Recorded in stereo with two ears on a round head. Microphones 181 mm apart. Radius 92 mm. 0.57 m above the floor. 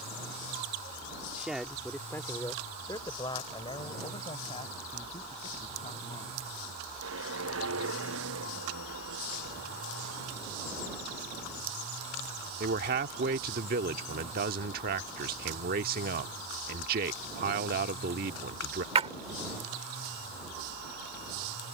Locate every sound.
1.4 s a man speaking: 10° right (ahead or behind); by 6.4 s 35° left (ahead or behind)
7.0 s a whoosh: 90° right
12.6 s a man speaking: 50° right (ahead or behind)
18.9 s a splash: 35° right (ahead or behind)